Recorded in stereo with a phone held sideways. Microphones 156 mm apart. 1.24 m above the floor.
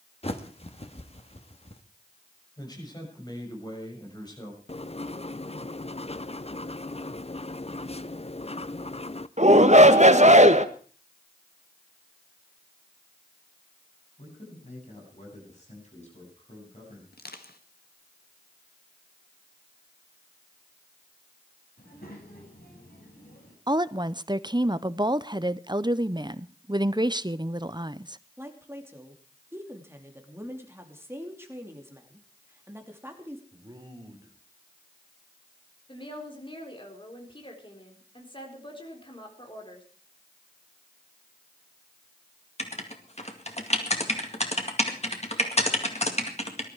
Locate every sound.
0.2 s a bird: 40° left (ahead or behind), 1.4 m
2.6 s a man speaking: 25° left (ahead or behind), 6 m
4.7 s writing: 40° left (ahead or behind), 0.6 m
9.4 s a shout: 50° right (ahead or behind), 1.5 m
14.2 s a man speaking: 45° left (ahead or behind), 7.5 m
17.1 s crushing: 80° left, 1.6 m
21.8 s a child speaking: 85° left, 6.5 m
23.7 s a woman speaking: 30° right (ahead or behind), 0.6 m
28.4 s a woman speaking: 15° right (ahead or behind), 3 m
33.5 s a man speaking: 25° right (ahead or behind), 4 m
35.9 s a woman speaking: 30° left (ahead or behind), 4 m
42.6 s writing: 45° left (ahead or behind), 2 m